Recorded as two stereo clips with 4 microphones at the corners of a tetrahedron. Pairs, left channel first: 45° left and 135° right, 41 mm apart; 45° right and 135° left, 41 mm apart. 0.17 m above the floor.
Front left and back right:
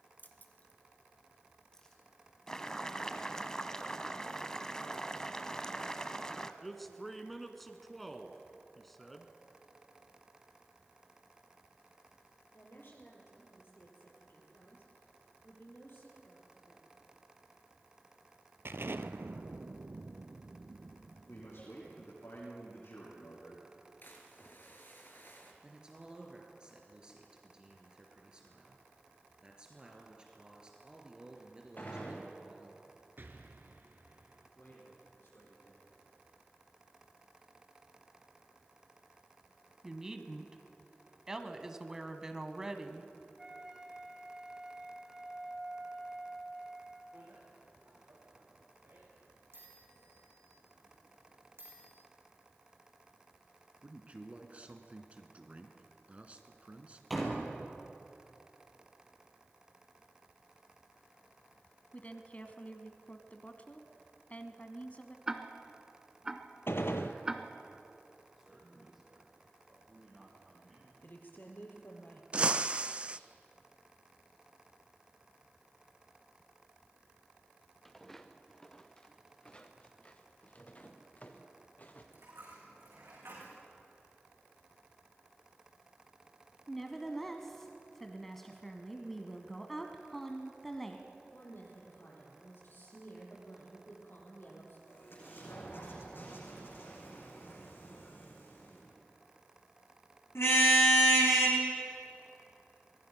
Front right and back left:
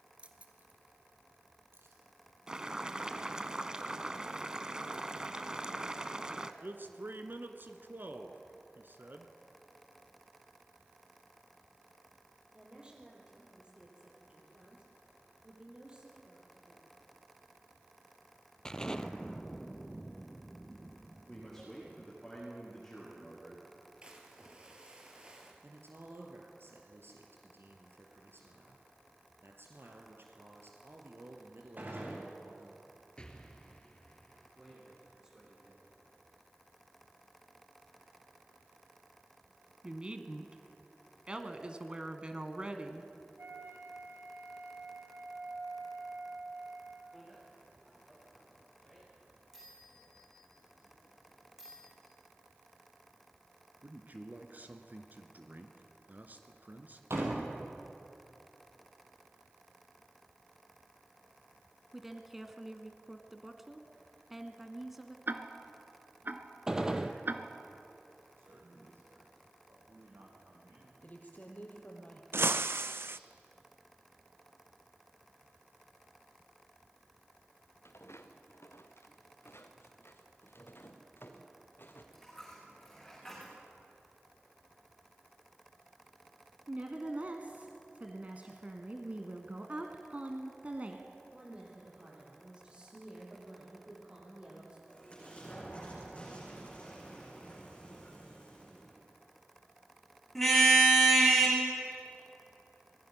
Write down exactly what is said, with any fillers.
It's three minutes of twelve, he said. Their nationality, once they accepted in France, would be no safeguard to them. We must wait for the final of the jury, Margaret. Then it's all over, said Lucy to the dean with her pretty smile. That smile which caused all the old and middle-aged men to fall over. Wait, that's what you did. You needn't. Ella is aware of it already. Wouldn't you like something to drink? Asked the prince. We then carefully recork the bottle, and by means of the... It extended from my... Nevertheless, said the master firmly, we will go out on the lake. One method of harding was to smear the blanket with common yellow spray.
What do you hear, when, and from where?
0.2 s keys jangling: 80° left, 1.5 m; by 3.5 s 130° left, 4.5 m
2.5 s boiling: 95° left, 0.9 m
6.6 s a man speaking: 130° left, 1.8 m
12.5 s a woman speaking: 70° left, 5 m
18.6 s an explosion: 115° right, 0.9 m
21.3 s a man speaking: 40° left, 8.5 m
24.0 s a splash: 75° left, 3 m
25.6 s a man speaking: 155° left, 2.5 m
31.8 s a gunshot: 90° left, 7 m
33.2 s an explosion: 105° right, 1.8 m
34.5 s a man speaking: 65° left, 7 m
39.8 s a woman speaking: 165° left, 1.4 m
43.4 s a flute: 150° left, 3.5 m
47.1 s a bicycle bell: 140° right, 8 m
53.8 s a man speaking: 175° left, 2.0 m
57.1 s a door slam: 135° left, 4.5 m
61.9 s a woman speaking: 60° left, 1.4 m
65.3 s ticking: 155° left, 1.2 m
66.7 s a gunshot: 65° left, 1.4 m
68.4 s a man speaking: 145° left, 6.5 m
71.0 s a woman speaking: 10° left, 4 m
72.3 s breaking glass: 165° left, 0.6 m
77.8 s footsteps: 40° right, 1.7 m; by 82.0 s 5° right, 3.5 m
82.1 s a dropped coin: 125° right, 7 m
86.7 s a woman speaking: 120° left, 1.3 m
91.3 s a woman speaking: 75° left, 7.5 m
94.9 s an explosion: 20° left, 9.5 m
100.3 s a car horn: 45° left, 4.5 m